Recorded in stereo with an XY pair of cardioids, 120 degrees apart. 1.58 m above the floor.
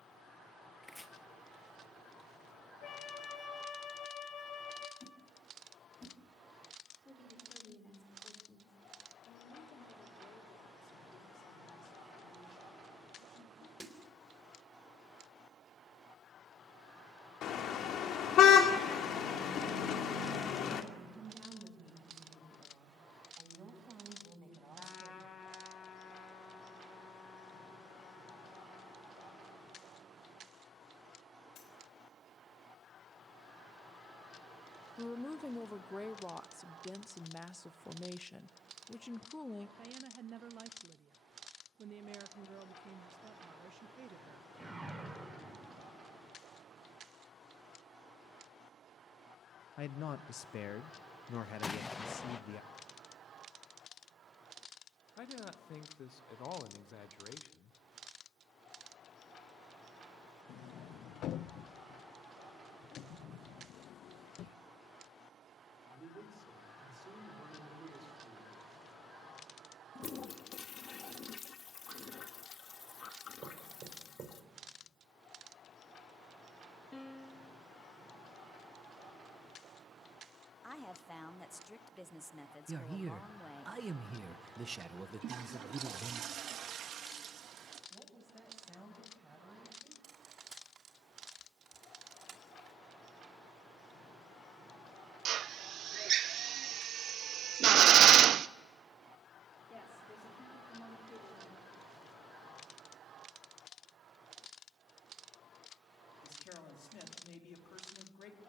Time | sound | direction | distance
0.8 | chopping | 10° left | 1.8 m
2.8 | a flute | 60° left | 4.5 m
5.0 | a whoosh | 25° left | 6 m
7.0 | a woman speaking | 25° left | 6 m
9.2 | a woman speaking | 65° left | 3.5 m
13.8 | a snare drum | 10° left | 4 m
17.4 | a car horn | 70° left | 2.5 m
20.9 | a woman speaking | 35° right | 9.5 m
24.8 | a trumpet | 50° left | 3.5 m
31.6 | a dropped coin | 70° left | 3.5 m
35.0 | a woman speaking | 10° left | 0.6 m
39.8 | a woman speaking | 45° right | 0.6 m
44.5 | a whoosh | 10° right | 4.5 m
49.8 | a man speaking | 60° left | 0.6 m
51.6 | an explosion | 25° left | 0.5 m
55.2 | a man speaking | 60° left | 1.1 m
60.5 | a sliding door | 65° left | 0.5 m
65.9 | a man speaking | 35° right | 5 m
70.0 | a toilet flushing | 45° left | 2.0 m
73.4 | knocking | 55° right | 3.5 m
76.9 | a piano | 15° left | 1.0 m
80.6 | a woman speaking | 5° left | 1.0 m
82.7 | a man speaking | 25° right | 1.1 m
85.2 | a toilet flushing | 65° right | 1.8 m
87.9 | a woman speaking | 5° right | 7 m
90.0 | cutlery clinking | 45° right | 2.5 m
95.2 | a drill | 60° right | 0.6 m
99.7 | a woman speaking | 25° left | 4.5 m
106.2 | a man speaking | 70° left | 4.5 m